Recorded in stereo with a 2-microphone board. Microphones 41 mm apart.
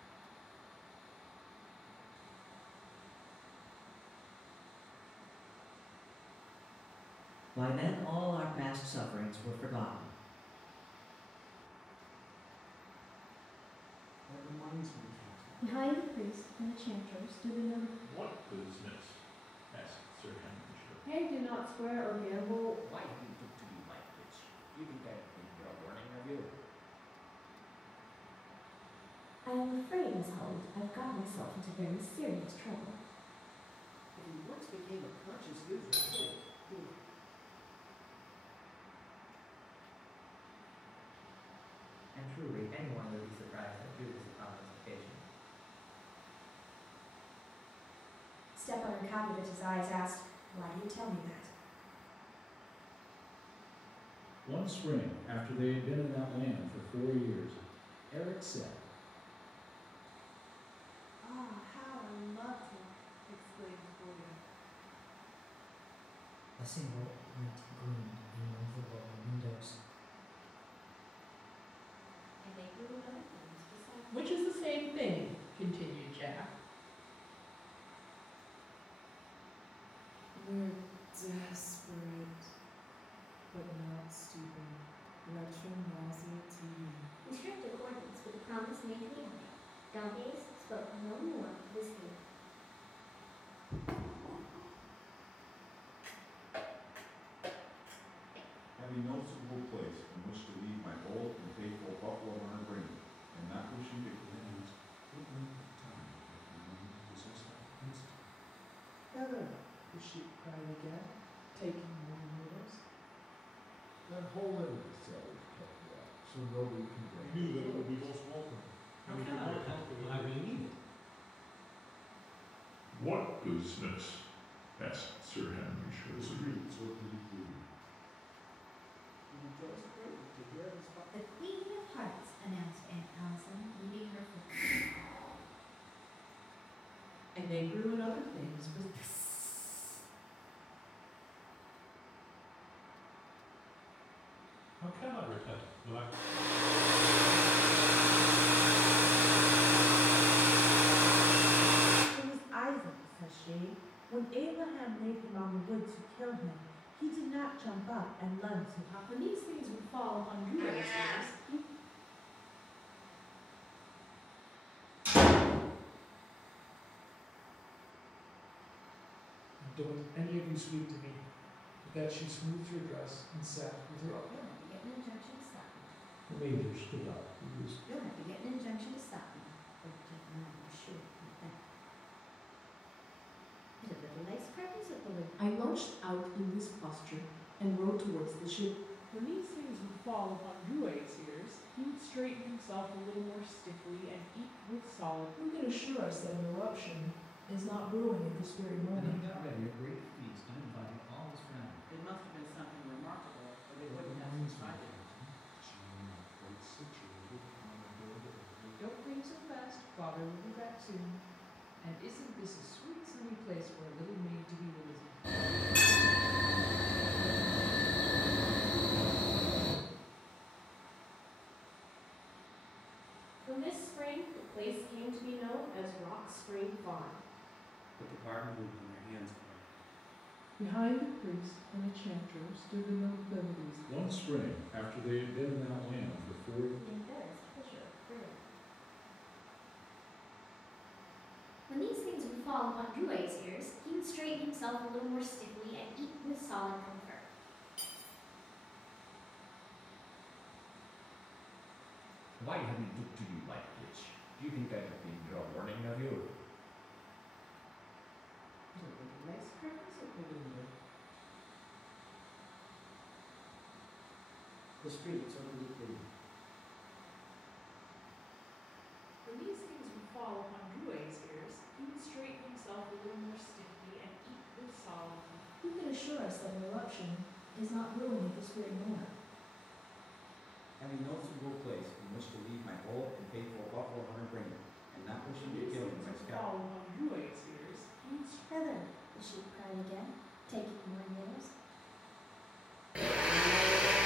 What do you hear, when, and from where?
7.5 s a man speaking: 15° right (ahead or behind), 1.3 m
14.3 s a man speaking: 20° left (ahead or behind), 1.9 m
15.6 s a woman speaking: 25° left (ahead or behind), 1.8 m
18.0 s a man speaking: 25° right (ahead or behind), 1.9 m
21.1 s a woman speaking: 45° right (ahead or behind), 2.0 m
22.9 s a man speaking: centre (ahead or behind), 1.1 m
29.4 s a woman speaking: 20° left (ahead or behind), 1.6 m
34.2 s a man speaking: 30° left (ahead or behind), 1.5 m
35.9 s a doorbell: 20° right (ahead or behind), 1.7 m
42.1 s a man speaking: 20° right (ahead or behind), 1.3 m
48.6 s a woman speaking: 5° left (ahead or behind), 1.8 m
54.5 s a man speaking: 5° right (ahead or behind), 1.6 m
61.2 s a woman speaking: 5° left (ahead or behind), 1.3 m
66.6 s a man speaking: 30° left (ahead or behind), 1.3 m
72.4 s a woman speaking: 5° right (ahead or behind), 1.7 m
74.1 s a woman speaking: 10° right (ahead or behind), 1.6 m
80.3 s a woman speaking: 10° right (ahead or behind), 1.7 m
87.2 s a woman speaking: 20° right (ahead or behind), 1.4 m
93.7 s footsteps: 25° right (ahead or behind), 0.6 m; by 98.5 s 80° right, 3 m
98.8 s a man speaking: 55° right (ahead or behind), 2.0 m
104.2 s a man speaking: centre (ahead or behind), 1.5 m
109.1 s a woman speaking: 25° left (ahead or behind), 1.5 m
114.1 s a man speaking: 15° left (ahead or behind), 1.3 m
117.2 s a man speaking: 20° right (ahead or behind), 1.1 m
119.1 s a man speaking: 20° left (ahead or behind), 1.6 m
122.9 s a man speaking: 10° right (ahead or behind), 1.3 m
126.1 s a man speaking: centre (ahead or behind), 1.9 m
129.3 s a man speaking: 30° left (ahead or behind), 1.8 m
131.1 s a woman speaking: 5° left (ahead or behind), 1.5 m
134.5 s a hiss: 15° left (ahead or behind), 0.8 m
137.3 s a woman speaking: 20° left (ahead or behind), 1.5 m
138.9 s a hiss: 15° left (ahead or behind), 0.7 m
144.8 s a man speaking: 20° left (ahead or behind), 2 m
146.1 s a hair dryer: 80° right, 0.5 m
152.2 s a woman speaking: 10° left (ahead or behind), 1.5 m
159.1 s a woman speaking: 25° left (ahead or behind), 1.1 m
160.6 s a cat meowing: centre (ahead or behind), 1.0 m
165.1 s a door slam: 60° right (ahead or behind), 1.7 m
169.6 s a man speaking: 25° right (ahead or behind), 2.0 m
174.3 s a woman speaking: 25° left (ahead or behind), 1.8 m
176.3 s a man speaking: 15° right (ahead or behind), 1.1 m
177.9 s a woman speaking: 20° left (ahead or behind), 1.4 m
183.8 s a woman speaking: 5° left (ahead or behind), 1.1 m
185.4 s a woman speaking: 10° left (ahead or behind), 1.2 m
189.1 s a woman speaking: 35° right (ahead or behind), 2 m
195.4 s a woman speaking: 30° right (ahead or behind), 1.7 m
198.9 s a man speaking: 10° left (ahead or behind), 1.4 m
201.9 s a woman speaking: 45° right (ahead or behind), 1.8 m
203.9 s a man speaking: 20° left (ahead or behind), 1.4 m
208.8 s a woman speaking: 25° left (ahead or behind), 1.3 m
215.2 s a bell: 40° left (ahead or behind), 1.2 m
223.5 s a woman speaking: 50° right (ahead or behind), 2.0 m
228.0 s a man speaking: 15° left (ahead or behind), 1.3 m
230.6 s a woman speaking: 40° right (ahead or behind), 2 m
233.9 s a man speaking: 5° right (ahead or behind), 1.2 m
236.8 s a woman speaking: 20° right (ahead or behind), 1.2 m
241.7 s a woman speaking: 10° left (ahead or behind), 1.9 m
247.8 s cutlery clinking: 25° right (ahead or behind), 1.7 m
252.4 s a man speaking: 25° left (ahead or behind), 1.7 m
258.7 s a woman speaking: 15° left (ahead or behind), 1.8 m
264.8 s a man speaking: 15° right (ahead or behind), 2.0 m
269.2 s a woman speaking: 10° left (ahead or behind), 1.9 m
275.6 s a woman speaking: 15° left (ahead or behind), 1.2 m
280.8 s a man speaking: 20° left (ahead or behind), 1.2 m
285.4 s a woman speaking: 35° right (ahead or behind), 1.9 m
288.5 s a woman speaking: 20° left (ahead or behind), 1.2 m
292.9 s a blender: 35° right (ahead or behind), 0.6 m